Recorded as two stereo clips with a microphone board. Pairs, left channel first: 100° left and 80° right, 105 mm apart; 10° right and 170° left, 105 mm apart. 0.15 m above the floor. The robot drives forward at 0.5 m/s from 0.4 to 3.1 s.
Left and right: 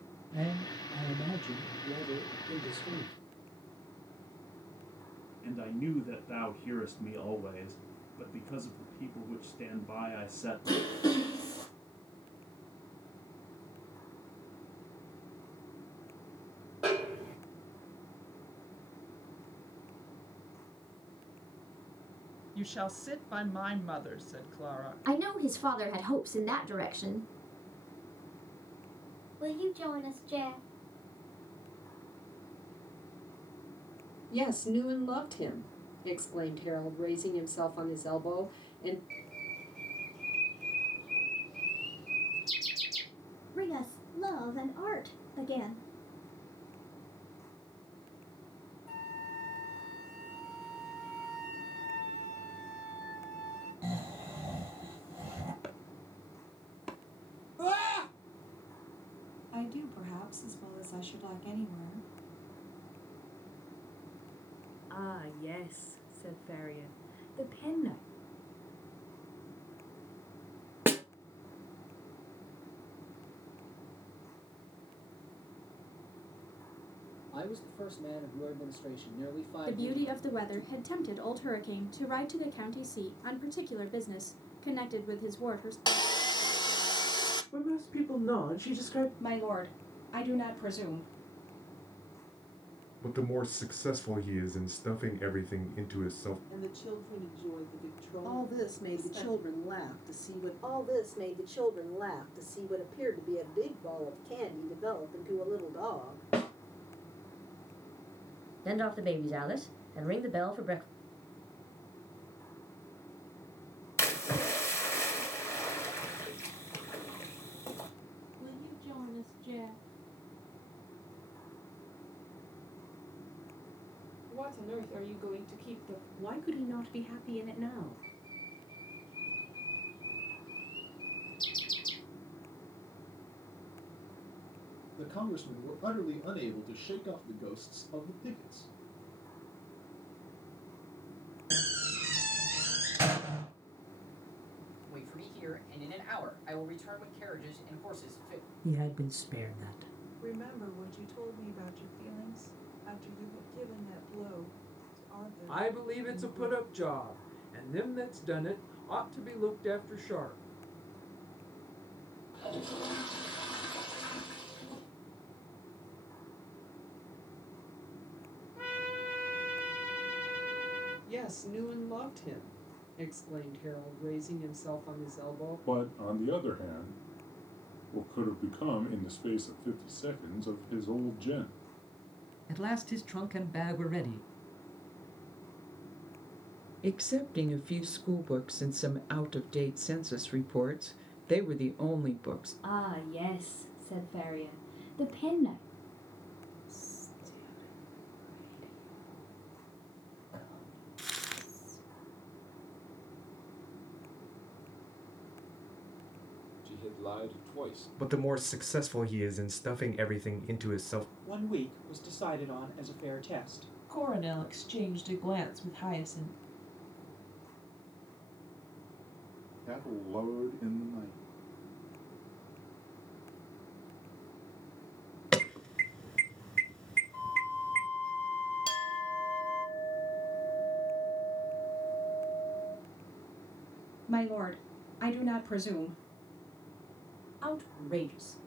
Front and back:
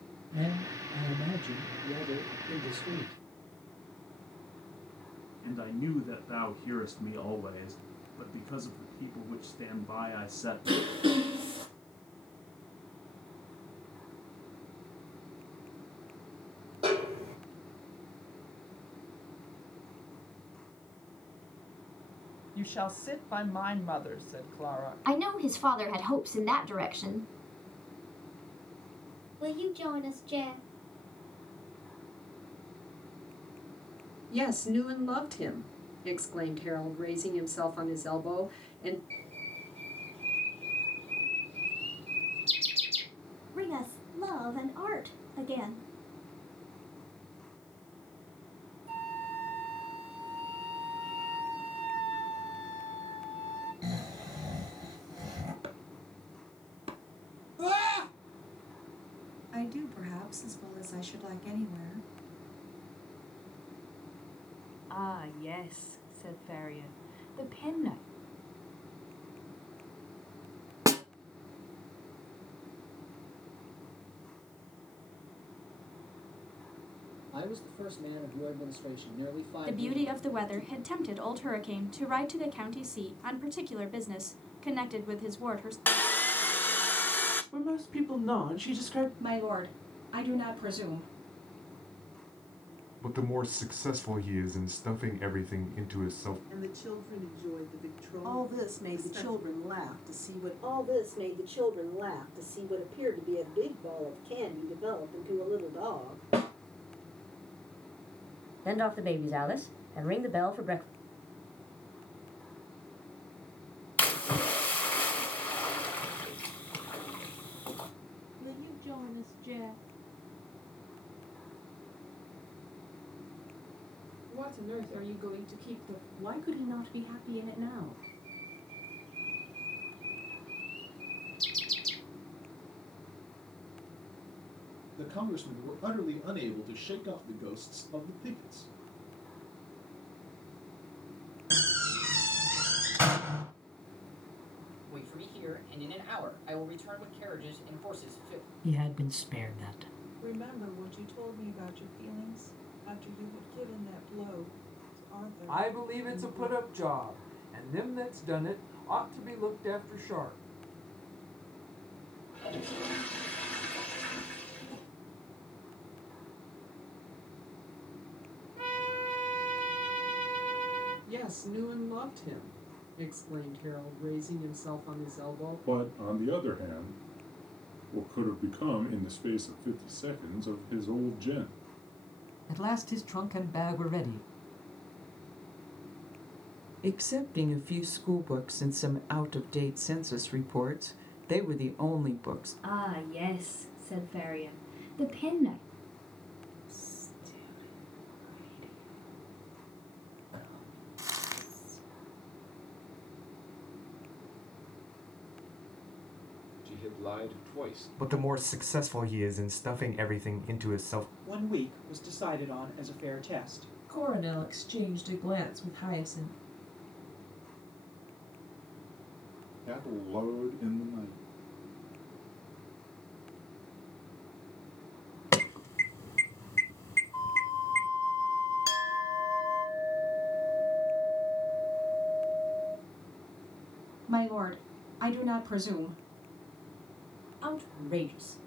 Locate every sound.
0.3 s a man speaking: 165° right, 2.5 m; by 3.1 s 170° right, 4 m
5.4 s a man speaking: 35° left, 2 m
10.7 s throat clearing: 150° left, 2.5 m
16.8 s a snare drum: 165° right, 4.5 m
22.6 s a woman speaking: 5° left, 1.1 m
25.1 s a woman speaking: 120° right, 1.8 m
29.4 s a woman speaking: 155° right, 4.5 m
34.3 s a woman speaking: 75° left, 2.5 m
39.1 s a bird: 170° right, 5 m
43.5 s a woman speaking: 115° left, 1.4 m
48.9 s a flute: 175° right, 2 m
53.8 s snoring: 145° right, 3 m
55.6 s chopping: 175° right, 0.9 m
57.6 s a scream: 170° left, 3 m
59.5 s a woman speaking: 80° left, 3 m
64.9 s a woman speaking: 55° left, 1.2 m
70.9 s a snare drum: 140° right, 0.8 m
77.3 s a man speaking: 140° left, 3 m
79.7 s a woman speaking: 90° left, 1.3 m
85.9 s sawing: 60° left, 0.6 m
87.5 s a woman speaking: 80° left, 1.3 m
89.2 s a woman speaking: 150° left, 2.5 m
93.0 s a man speaking: 125° left, 1.6 m
96.5 s a woman speaking: 110° left, 3.5 m
98.2 s a woman speaking: 125° left, 1.6 m
100.6 s a woman speaking: 170° right, 5 m
106.3 s a snare drum: 175° left, 4 m
108.7 s a woman speaking: 145° right, 1.6 m
114.0 s a splash: 55° left, 1.7 m
118.4 s a woman speaking: 135° right, 4 m
124.3 s a woman speaking: 160° right, 2.5 m
126.2 s a woman speaking: 170° right, 2 m
128.0 s a bird: 75° left, 2.5 m
135.0 s a man speaking: 120° left, 2.5 m
141.5 s a door slam: 135° right, 1.5 m
144.9 s a man speaking: 175° right, 5 m
148.6 s a man speaking: 110° right, 1.4 m
150.2 s a woman speaking: 170° right, 4.5 m
155.5 s a woman speaking: 165° right, 1.3 m
162.3 s a toilet flushing: 65° left, 2.5 m
168.6 s a trumpet: 155° right, 3.5 m
171.1 s a woman speaking: 170° right, 3 m
175.7 s a man speaking: 125° left, 3 m
182.5 s a man speaking: 20° left, 1.3 m
186.8 s a woman speaking: 150° right, 1.1 m
192.6 s a woman speaking: 105° left, 3 m
196.7 s whispering: 150° left, 3.5 m
201.0 s crumpling: 170° right, 0.8 m
206.7 s a man speaking: 90° left, 3 m
208.0 s a man speaking: 175° right, 1.4 m
211.2 s a man speaking: 120° left, 3 m
213.9 s a woman speaking: 45° left, 2.5 m
219.7 s a man speaking: 160° right, 4 m
225.3 s an alarm: 25° left, 0.9 m
227.1 s a flute: 30° left, 1.0 m
228.7 s a clink: 115° left, 1.9 m
234.1 s a woman speaking: 140° left, 2.0 m
237.4 s a woman speaking: straight behind, 4.5 m